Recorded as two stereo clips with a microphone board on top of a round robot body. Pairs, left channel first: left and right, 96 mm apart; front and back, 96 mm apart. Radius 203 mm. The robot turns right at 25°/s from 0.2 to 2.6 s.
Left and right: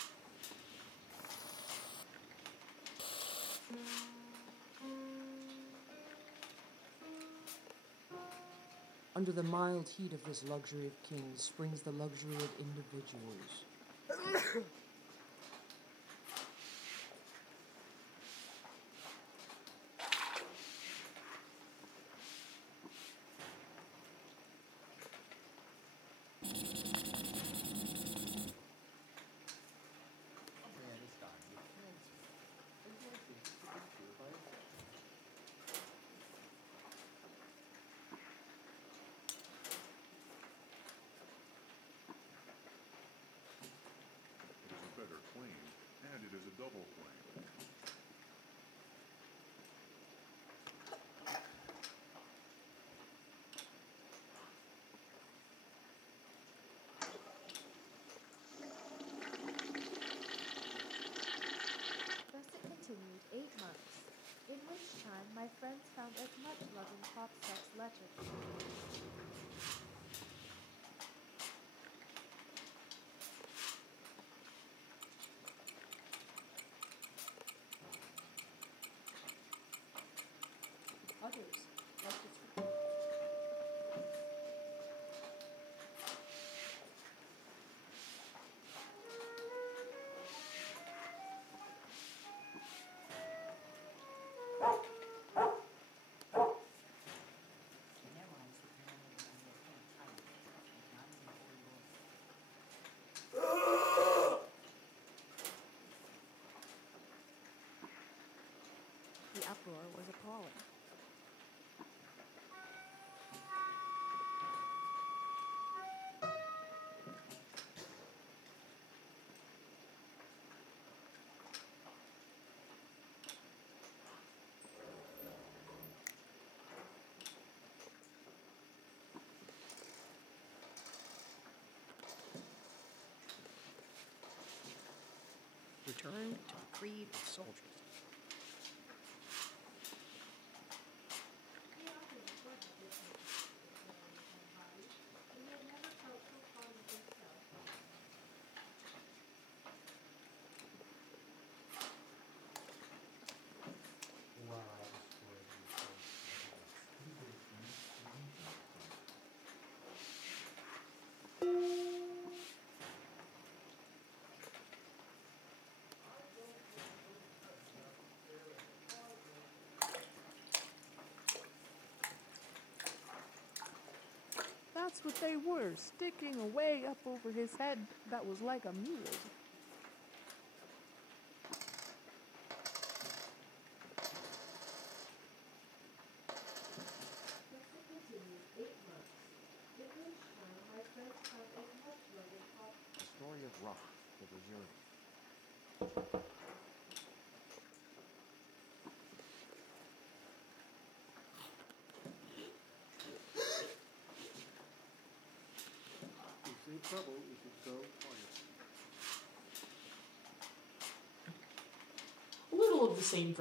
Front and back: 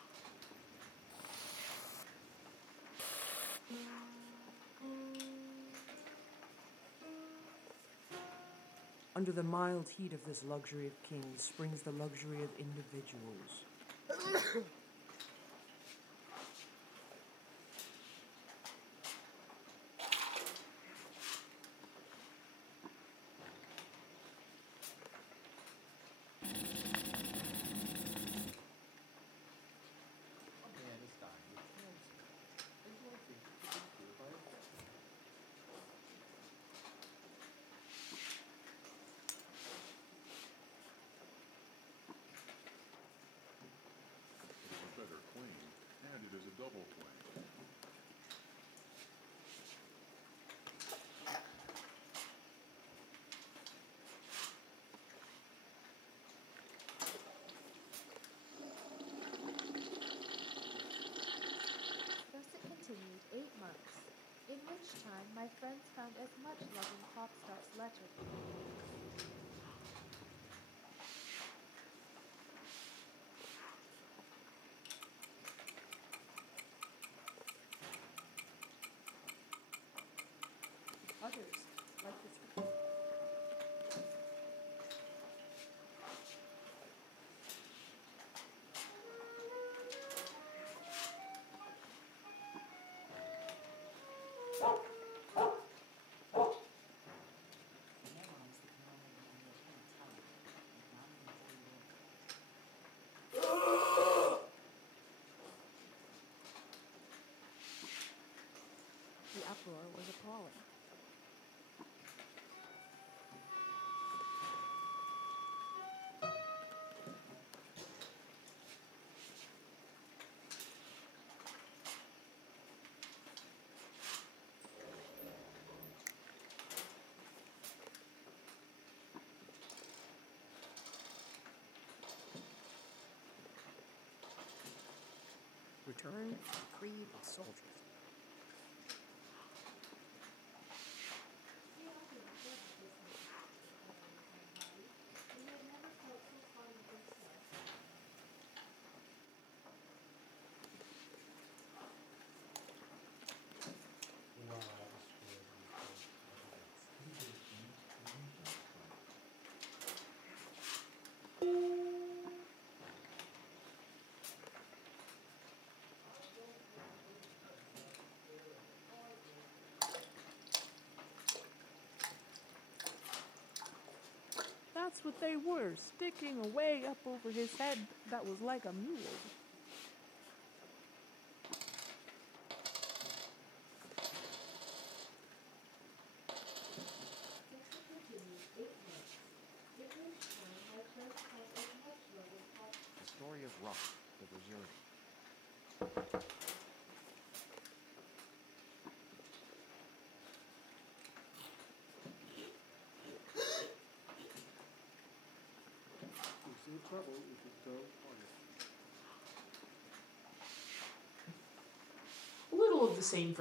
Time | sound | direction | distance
1.1 | a running tap | 35° left | 0.7 m
3.7 | a piano | 165° right | 6.5 m
9.2 | a woman speaking | 60° right | 0.9 m
14.1 | a sneeze | 140° left | 0.9 m
20.0 | a splash | 175° right | 1.2 m
26.4 | writing | 75° right | 1.6 m
30.6 | a man speaking | 140° right | 2.5 m
34.7 | tearing paper | 90° left | 2.5 m
39.3 | breaking glass | 60° left | 1.2 m
44.6 | a man speaking | 145° right | 1.7 m
50.7 | a sneeze | 45° left | 2.5 m
57.0 | a toilet flushing | 175° left | 1.0 m
62.3 | a woman speaking | 135° right | 1.4 m
68.2 | an explosion | 5° left | 2.5 m
75.0 | ticking | 105° right | 1.8 m
81.2 | a woman speaking | 65° left | 2.5 m
82.6 | a guitar | 175° left | 1.9 m
88.8 | a flute | 160° left | 5 m
94.6 | a dog barking | 20° left | 1.9 m
98.0 | a man speaking | 170° left | 5 m
103.3 | a scream | 40° left | 4.5 m
109.3 | a woman speaking | 30° left | 0.7 m
112.5 | a flute | 25° right | 0.9 m
116.2 | a piano | 35° left | 1.8 m
117.8 | a gunshot | 175° right | 10 m
124.6 | a sliding door | 175° left | 6 m
126.1 | a finger snap | 135° left | 0.8 m
129.6 | a dropped coin | 155° left | 4.5 m
135.9 | a man speaking | 10° right | 0.7 m
141.8 | a woman speaking | 165° right | 10 m
147.7 | ticking | 155° right | 4.5 m
152.6 | a splash | straight behind | 0.6 m
154.3 | a man speaking | 155° right | 8 m
157.0 | a man speaking | straight behind | 5.5 m
161.4 | dishes clattering | 175° right | 0.7 m
166.0 | a man speaking | 165° right | 6 m
169.8 | a splash | 155° right | 1.8 m
174.8 | a woman speaking | 50° left | 0.5 m
181.4 | a dropped coin | 150° right | 0.7 m
187.5 | a woman speaking | 145° right | 7.5 m
193.0 | a man speaking | 90° left | 1.2 m
195.8 | knocking | 90° right | 1.0 m
201.3 | chewing | 170° left | 6.5 m
203.3 | a gasp | 45° left | 2.5 m
206.4 | a man speaking | 15° right | 1.5 m
211.3 | a woman speaking | 55° left | 3.5 m